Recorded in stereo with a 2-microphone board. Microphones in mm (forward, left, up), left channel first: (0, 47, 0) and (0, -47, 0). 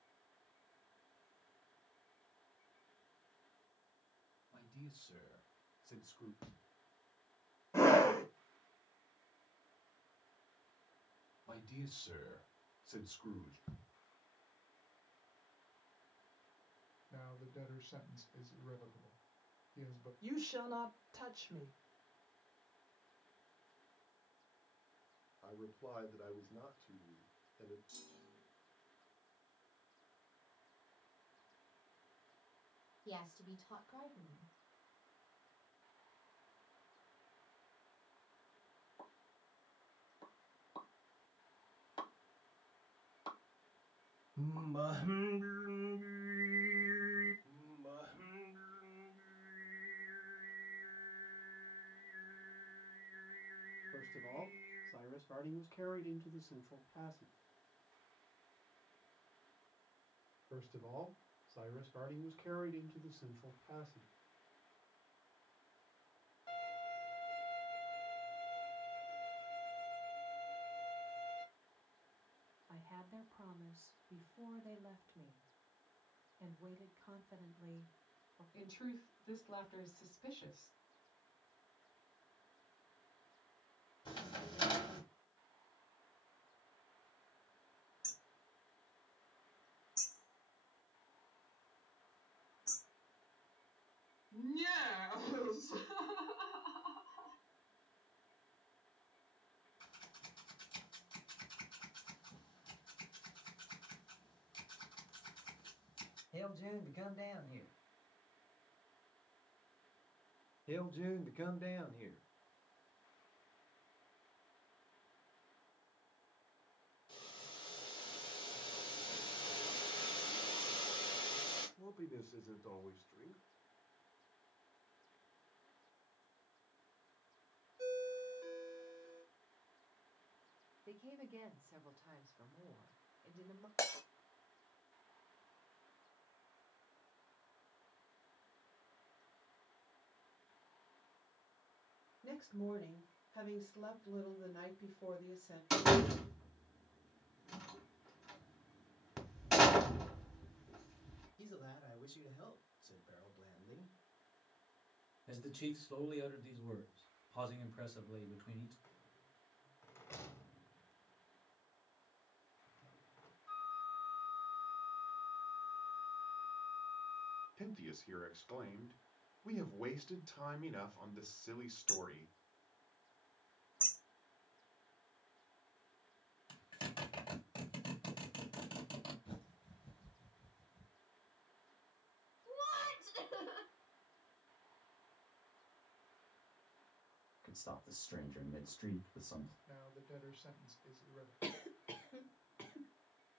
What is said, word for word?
"My dear sir," said Scroope, "My dear sir," said Scrooge. Now the debtor's sentence is irrevocable. He has but "You shall not touch me." I replied that I was not to read, and it... He asked to be taught gardening. First of all, Cyrus Harding was carried into the central passage. First of all, Cyrus Harding was carried into the central passage. I had their promise before they left me, and waited confidently. In truth, this laughter is suspicious. Yes! Tell June to come down here. Tell June to come down here. Lumpiness isn't always strength. They came again several times for more, and in a month. Next morning, having slept little the night before the ascent, "He's a lad I wish you to help," said Beryl blandly. As the chief slowly uttered these words, pausing impressively between each... Pentheus here exclaimed, "We have wasted time enough on this silly story." Could stop the stranger in mid-street with some... Now the debtor's sentence is irrevocable.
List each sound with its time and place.
4.5 s a man speaking: 65° left (ahead or behind), 2.5 m; by 6.3 s 35° left (ahead or behind), 1.4 m
6.4 s footsteps: 50° left (ahead or behind), 1.1 m
7.7 s a scream: 30° left (ahead or behind), 1.2 m
11.5 s a man speaking: 70° left (ahead or behind), 2.5 m
13.7 s ticking: 30° left (ahead or behind), 1.1 m
17.1 s a man speaking: 40° left (ahead or behind), 1.8 m
20.2 s a woman speaking: 40° right (ahead or behind), 1.3 m
25.4 s a man speaking: 15° left (ahead or behind), 1.0 m
27.9 s a clunk: 55° right (ahead or behind), 1.3 m
33.0 s a woman speaking: 50° left (ahead or behind), 2 m
39.0 s a pop: 60° left (ahead or behind), 1.0 m
44.4 s singing: 40° right (ahead or behind), 1.1 m
47.4 s singing: 25° right (ahead or behind), 1.2 m
53.9 s a man speaking: 35° left (ahead or behind), 1.5 m
60.5 s a man speaking: 30° right (ahead or behind), 1.3 m
66.5 s a violin: 60° left (ahead or behind), 1.4 m
72.7 s a woman speaking: 30° right (ahead or behind), 1.2 m
78.5 s a woman speaking: 65° left (ahead or behind), 3 m
84.0 s a crack: 65° left (ahead or behind), 2.5 m
88.0 s hammering: 45° left (ahead or behind), 1.5 m
94.3 s laughter: 40° left (ahead or behind), 3 m
99.8 s scissors: 65° left (ahead or behind), 3 m
106.3 s a man speaking: 40° left (ahead or behind), 2 m
110.7 s a man speaking: 20° left (ahead or behind), 0.8 m
117.1 s boiling: 70° left (ahead or behind), 1.6 m
121.8 s a man speaking: 30° left (ahead or behind), 0.9 m
127.8 s a ringtone: 40° right (ahead or behind), 1.0 m
130.9 s a woman speaking: 20° right (ahead or behind), 1.0 m
133.8 s breaking glass: 35° left (ahead or behind), 0.8 m
142.2 s a woman speaking: 40° left (ahead or behind), 1.7 m
145.7 s a door slam: 5° right (ahead or behind), 1.6 m
151.4 s a man speaking: 60° left (ahead or behind), 2.5 m
155.3 s a man speaking: 5° left (ahead or behind), 1.7 m
158.8 s a rattle: 30° left (ahead or behind), 0.5 m
163.5 s a flute: 5° left (ahead or behind), 0.7 m
167.6 s a man speaking: 10° left (ahead or behind), 1.2 m
171.9 s hammering: 25° left (ahead or behind), 0.8 m
176.5 s a zipper: 65° left (ahead or behind), 3 m
179.2 s a bird: 75° left (ahead or behind), 3 m
182.5 s laughter: 30° left (ahead or behind), 1.8 m
187.4 s a man speaking: 55° left (ahead or behind), 2 m
189.7 s a man speaking: 10° right (ahead or behind), 1.5 m
191.4 s a cough: 25° left (ahead or behind), 1.0 m